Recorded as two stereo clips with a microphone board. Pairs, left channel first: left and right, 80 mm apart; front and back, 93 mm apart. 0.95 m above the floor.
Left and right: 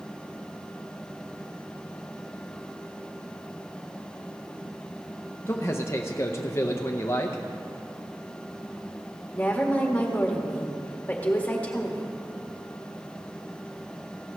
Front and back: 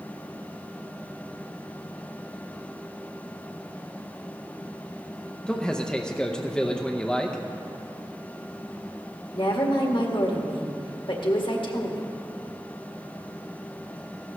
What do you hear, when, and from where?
5.5 s a man speaking: 75° left, 0.7 m
9.3 s a woman speaking: 20° left, 1.7 m